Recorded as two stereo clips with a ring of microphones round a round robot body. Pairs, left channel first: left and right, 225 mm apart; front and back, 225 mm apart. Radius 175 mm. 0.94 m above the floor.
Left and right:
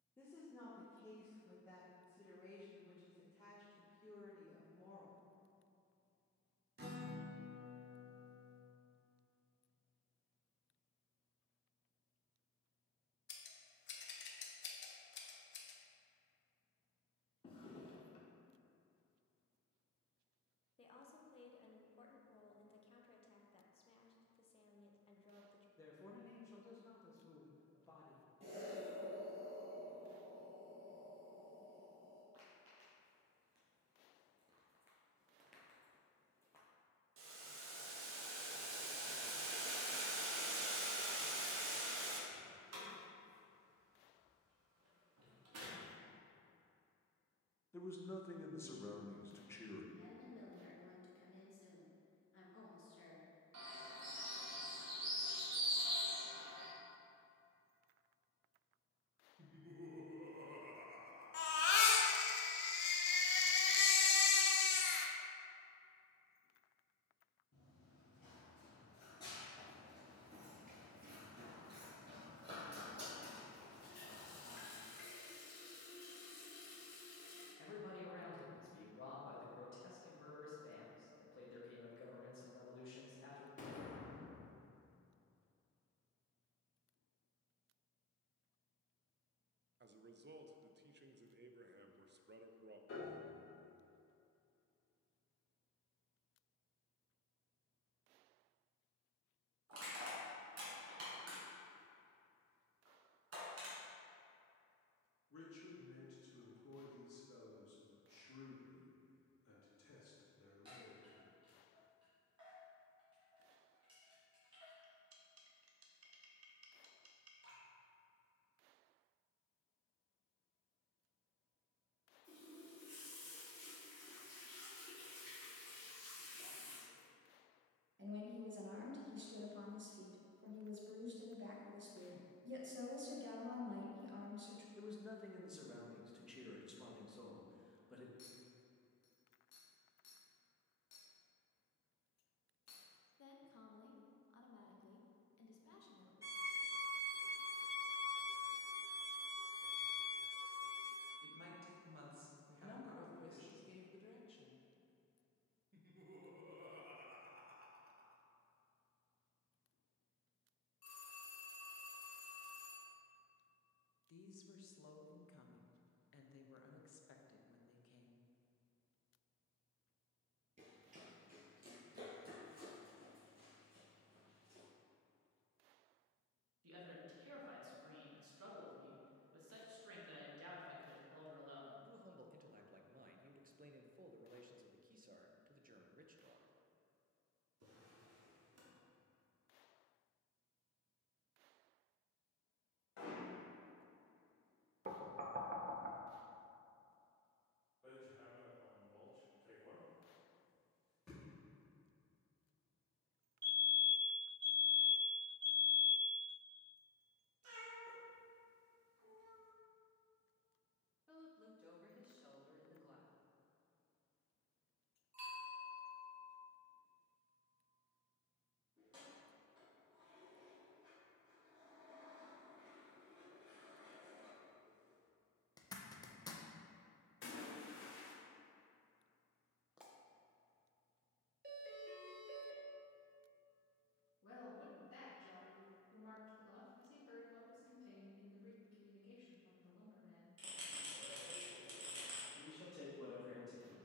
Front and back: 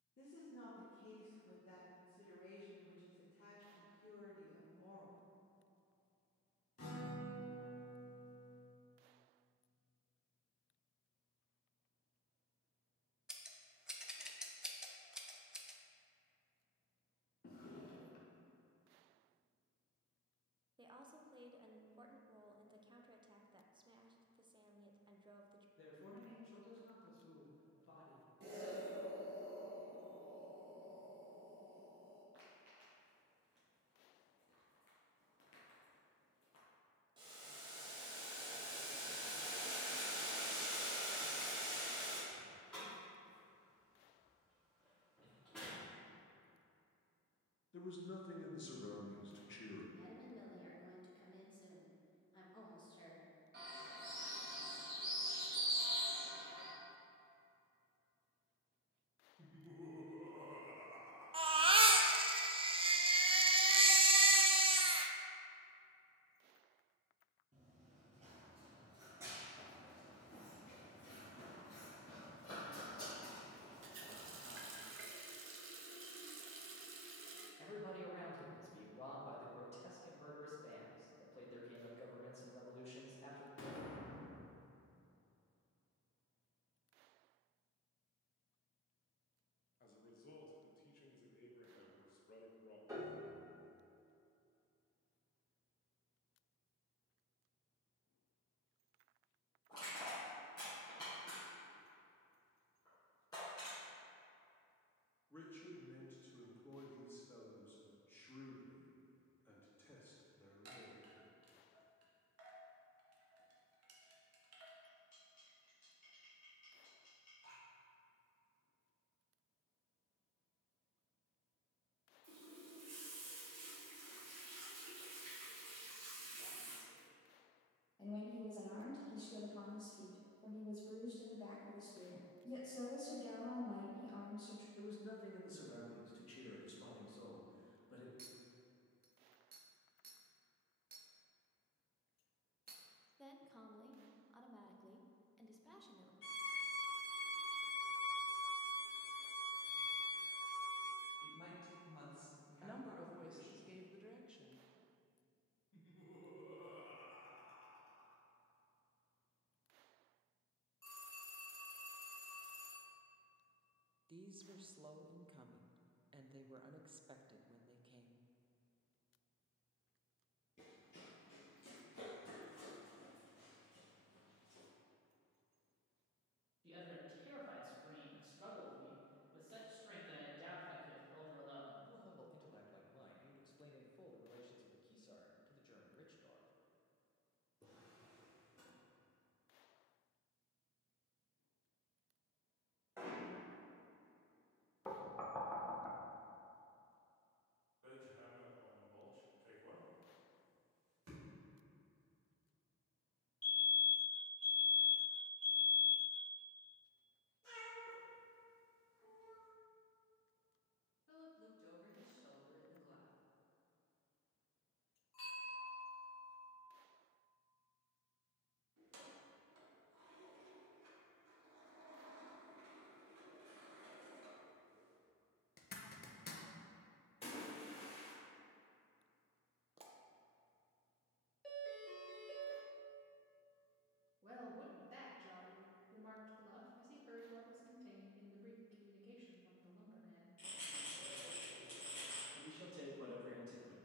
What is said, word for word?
This is not the case with that consideration which is attached to purity of moral. They also played an important role in the counterattack that smashed the salient and drove the... There are forty-nine children with who body. There was nothing in the surroundings to cheer. Ben and Millie are going to come in soon. I'm almost sure. Everybody around him was being robbed by the grotesque and murderous bands that played their game of governments and revolutions after... As a result, the teachings of Abraham were spread abroad. Richard meant to employ these fellows shrewdly and to test their loyalty. And when he was unarmed, he stood upon his feet, for he was bruised in the back of the spear. Yet so as to gather all might, he armed Sir... There was nothing in the surroundings to cheer a desponding soul, but it... Then calmly, automatically, and dispassionately... It might take months. A number of voices gave the direction. These were slow in coming, and they were unexpected when they came. The other terrified scream struggled with me with such strength that I doubt I could have held her alone. To a humble intellect like mine, you'd explain in full the relations of the Kesar to the German rich dog. Well, wouldn't that jar you? Remarked Bluff as he heard what was contained in the brief communication from the lumberman. We shall take whatever antiquity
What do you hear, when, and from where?
0.2 s a woman speaking: 10° left, 1.0 m
6.8 s a guitar: 45° right, 0.9 m
13.3 s scissors: 95° left, 0.8 m
17.4 s a drawer: 30° left, 0.7 m
20.8 s a woman speaking: 125° left, 0.6 m
25.8 s a man speaking: 15° left, 1.1 m
28.4 s an explosion: 150° right, 1.4 m
32.3 s footsteps: 125° right, 1.6 m; by 36.7 s 15° left, 2.0 m
37.2 s boiling: 110° right, 0.7 m
42.3 s a door slam: 85° right, 1.2 m
47.7 s a man speaking: 10° left, 1.0 m
49.9 s a woman speaking: 70° left, 1.5 m
53.5 s a bird: 115° right, 0.6 m
59.4 s laughter: 105° right, 0.9 m
61.3 s a baby crying: 115° left, 0.6 m
67.5 s running footsteps: 125° left, 1.9 m; by 74.8 s 50° right, 4.5 m
73.8 s a running tap: 145° left, 0.8 m
77.6 s a man speaking: 60° left, 1.3 m
83.6 s an explosion: 30° left, 1.1 m
89.8 s a man speaking: 50° right, 0.6 m
92.9 s a piano: 105° left, 2.0 m
99.7 s crushing: 80° right, 1.9 m
105.3 s a man speaking: 80° left, 1.9 m
110.7 s a chime: 165° right, 0.8 m
114.8 s cutlery clinking: 70° right, 0.7 m
117.4 s dripping: 60° right, 1.6 m
122.2 s a running tap: 170° right, 1.6 m
128.0 s a woman speaking: 70° right, 1.2 m
134.8 s a man speaking: 5° right, 1.5 m
138.2 s a clink: 130° left, 0.7 m
143.2 s a woman speaking: 90° left, 0.8 m
146.2 s a violin: 15° right, 0.8 m
151.2 s a woman speaking: 75° right, 1.1 m
152.6 s a woman speaking: 100° left, 0.7 m
155.7 s laughter: 40° right, 1.0 m
160.8 s a phone ringing: 75° left, 1.9 m
164.1 s a woman speaking: 110° left, 0.6 m
170.6 s running footsteps: 55° right, 1.1 m; by 174.7 s 40° right, 4.5 m
176.6 s a man speaking: 110° right, 1.0 m
181.8 s a man speaking: 60° right, 0.6 m
187.6 s a drawer: 80° right, 1.1 m
193.0 s hammering: 100° left, 1.8 m
194.8 s knocking: 80° right, 0.6 m
197.8 s hammering: straight behind, 1.9 m
203.4 s a fire alarm: 30° right, 1.6 m
207.4 s a cat meowing: 80° right, 1.2 m
211.1 s a woman speaking: 5° right, 1.8 m
215.1 s a bell: 35° right, 1.4 m
218.8 s keys jangling: 165° right, 0.9 m
225.6 s a zipper: 20° left, 0.8 m
227.2 s a splash: 65° left, 1.3 m
229.8 s a pop: 170° right, 0.7 m
231.4 s a doorbell: 85° right, 1.0 m
234.2 s a woman speaking: 120° left, 1.4 m
240.4 s a bell: 70° right, 1.5 m
242.3 s a man speaking: straight behind, 2.0 m